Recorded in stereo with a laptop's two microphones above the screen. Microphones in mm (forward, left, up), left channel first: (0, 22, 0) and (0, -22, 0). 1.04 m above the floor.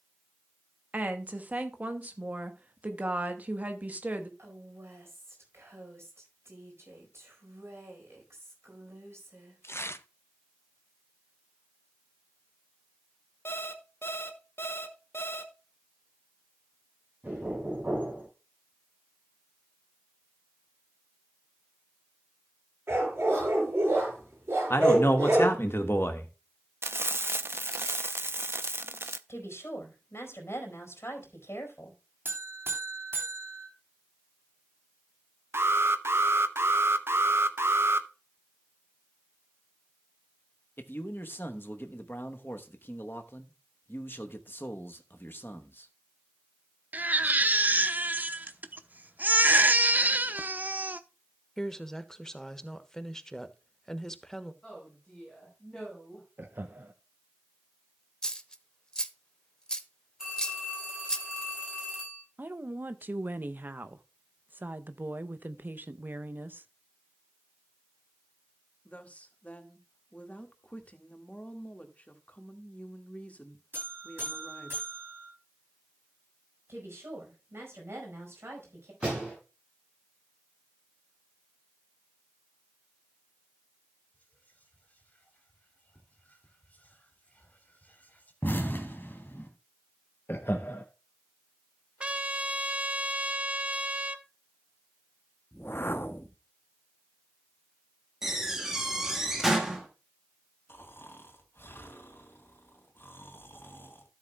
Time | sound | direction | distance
0.9 | a woman speaking | 40° right (ahead or behind) | 1.1 m
4.4 | a woman speaking | 80° right | 4 m
9.6 | tearing paper | 75° left (ahead or behind) | 0.5 m
13.4 | an alarm clock | 65° left (ahead or behind) | 1.2 m
17.2 | knocking | 40° right (ahead or behind) | 7 m
22.9 | a dog barking | 70° right (ahead or behind) | 5 m
24.7 | a man speaking | 65° left (ahead or behind) | 1.5 m
26.8 | frying | 65° right (ahead or behind) | 0.6 m
29.3 | a woman speaking | 80° left | 4 m
32.2 | a buzzer | 60° right (ahead or behind) | 3 m
35.5 | an alarm | 70° right (ahead or behind) | 0.7 m
40.8 | a man speaking | 50° left (ahead or behind) | 0.9 m
46.9 | a baby crying | 40° right (ahead or behind) | 0.8 m
51.6 | a woman speaking | 15° left (ahead or behind) | 1.1 m
54.6 | a woman speaking | centre (ahead or behind) | 4.5 m
56.4 | laughter | 50° right (ahead or behind) | 0.7 m
58.2 | a dropped coin | 20° left (ahead or behind) | 0.8 m
60.2 | a phone ringing | 10° right (ahead or behind) | 5 m
62.4 | a woman speaking | 50° right (ahead or behind) | 0.6 m
68.8 | a woman speaking | 35° left (ahead or behind) | 1.7 m
73.7 | a buzzer | 55° right (ahead or behind) | 8.5 m
76.7 | a woman speaking | 70° right (ahead or behind) | 4.5 m
79.0 | a door slam | 25° right (ahead or behind) | 7 m
84.1 | whispering | 35° left (ahead or behind) | 2 m
88.4 | an explosion | 50° left (ahead or behind) | 1.9 m
90.3 | laughter | 55° left (ahead or behind) | 0.8 m
92.0 | a trumpet | 25° right (ahead or behind) | 1.0 m
95.5 | a whoosh | 60° left (ahead or behind) | 0.7 m
98.2 | a door slam | 10° right (ahead or behind) | 1.4 m
100.7 | snoring | 65° left (ahead or behind) | 2.5 m